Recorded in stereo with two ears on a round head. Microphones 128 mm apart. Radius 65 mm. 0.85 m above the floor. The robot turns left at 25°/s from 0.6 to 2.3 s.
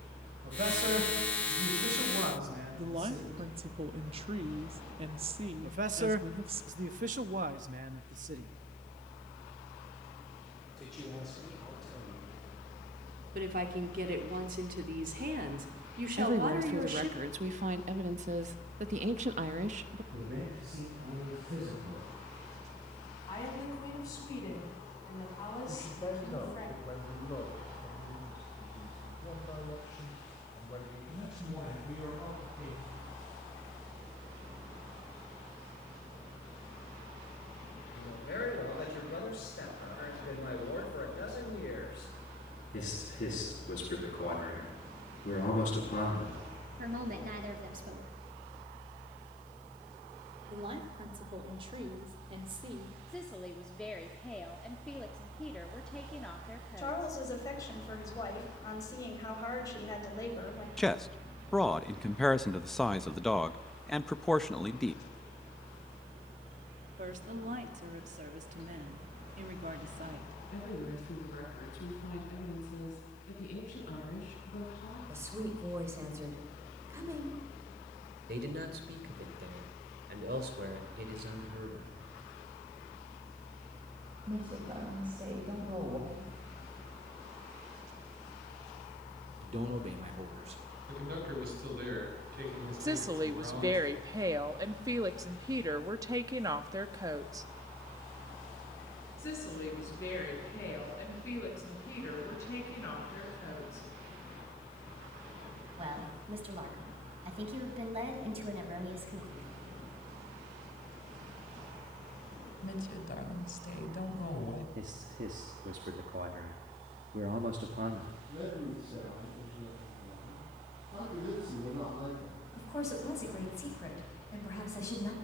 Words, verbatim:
Professor, the official wise man. The life principle in trees and sea. Professor is the official wise man of the city. Did you ask me? I'll tell you. But if I can get it once into these hands, you shall Everywhere water through your the ship. records, we find evidences that the ancient Irish. The red sea only physical. I am the Queen of Sweden, and the palace of Frank. We are on the page. Very well, let your brother's stepmother has been my ward for a dozen years. Hist, hist, whispered the choir. We are almost upon them. For a moment, neither of them spoke. The life principle in trees and sea. Cicely was very pale, and Felix and Peter were taking off their coats. Charles's affection for his wife, on seeing how hard she had to labor when... Chest. Broad in comparison to the size of the dog, and proportionately deep. First and lights are of service to men, in regard to sight. Everywhere through the records we find evidences that the ancient Irish were high. A sweet voice answered, "Coming." They did not speak of it there, and elsewhere it is unheard. Don't obey my orders. The conductor was still there, taking his Cicely was very pale, and Felix and Peter were taking off their coats. Cicely was very pale, and Felix and Peter were taking off their coats. Well, Mister Larkin, I think you have been led into an erroneous conclusion. Monsieur, darling, stay, don't go away. Hiss, hiss, whispered the choir. We're almost upon them. Let me say, of course it was a great secret, and perhaps I should not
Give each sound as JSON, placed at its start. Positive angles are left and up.
{"t": 0.4, "sound": "a man speaking", "azimuth_deg": -55, "distance_m": 6.0}
{"t": 2.7, "sound": "a woman speaking", "side_deg": -45, "distance_m": 1.2}
{"t": 5.6, "sound": "a man speaking", "side_deg": -60, "distance_m": 1.2}
{"t": 10.8, "sound": "a man speaking", "side_deg": 5, "distance_m": 3.5}
{"t": 13.3, "sound": "a woman speaking", "side_deg": -60, "distance_m": 2.5}
{"t": 16.2, "sound": "a woman speaking", "side_deg": -55, "distance_m": 1.3}
{"t": 20.1, "sound": "a man speaking", "side_deg": -80, "distance_m": 6.0}
{"t": 23.3, "sound": "a woman speaking", "side_deg": 25, "distance_m": 8.0}
{"t": 25.7, "sound": "a man speaking", "side_deg": 25, "distance_m": 3.5}
{"t": 31.1, "sound": "a man speaking", "side_deg": -5, "distance_m": 7.5}
{"t": 37.9, "sound": "a man speaking", "side_deg": 80, "distance_m": 5.0}
{"t": 42.7, "sound": "a man speaking", "side_deg": 55, "distance_m": 10.0}
{"t": 46.8, "sound": "a woman speaking", "side_deg": -65, "distance_m": 2.0}
{"t": 50.5, "sound": "a woman speaking", "side_deg": -35, "distance_m": 2.5}
{"t": 53.1, "sound": "a woman speaking", "side_deg": 5, "distance_m": 1.4}
{"t": 56.8, "sound": "a woman speaking", "side_deg": 25, "distance_m": 5.0}
{"t": 60.8, "sound": "a man speaking", "side_deg": 5, "distance_m": 0.8}
{"t": 67.0, "sound": "a woman speaking", "side_deg": -55, "distance_m": 2.0}
{"t": 70.5, "sound": "a woman speaking", "side_deg": 55, "distance_m": 8.5}
{"t": 75.1, "sound": "a woman speaking", "side_deg": -20, "distance_m": 3.0}
{"t": 78.3, "sound": "a man speaking", "side_deg": -70, "distance_m": 3.0}
{"t": 84.3, "sound": "a woman speaking", "side_deg": -35, "distance_m": 4.5}
{"t": 89.4, "sound": "a man speaking", "side_deg": -45, "distance_m": 2.0}
{"t": 90.9, "sound": "a man speaking", "side_deg": -70, "distance_m": 7.0}
{"t": 92.8, "sound": "a woman speaking", "side_deg": -25, "distance_m": 1.1}
{"t": 99.2, "sound": "a woman speaking", "side_deg": 20, "distance_m": 9.0}
{"t": 105.8, "sound": "a woman speaking", "side_deg": -45, "distance_m": 5.0}
{"t": 112.6, "sound": "a woman speaking", "side_deg": 70, "distance_m": 3.5}
{"t": 114.8, "sound": "a man speaking", "side_deg": -60, "distance_m": 1.8}
{"t": 118.3, "sound": "a man speaking", "side_deg": -30, "distance_m": 7.5}
{"t": 122.5, "sound": "a woman speaking", "side_deg": 20, "distance_m": 6.5}